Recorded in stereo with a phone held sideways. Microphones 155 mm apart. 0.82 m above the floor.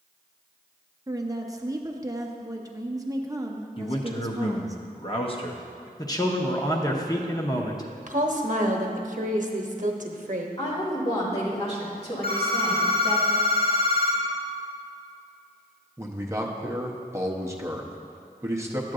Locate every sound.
1.1 s a woman speaking: 20° right (ahead or behind), 0.6 m
3.8 s a man speaking: 35° left (ahead or behind), 0.7 m
6.0 s a man speaking: 25° left (ahead or behind), 0.7 m
8.1 s a woman speaking: 55° right (ahead or behind), 0.8 m
10.6 s a woman speaking: 45° left (ahead or behind), 2.5 m
12.2 s a phone ringing: 80° left, 1.3 m
16.0 s a man speaking: 20° right (ahead or behind), 0.7 m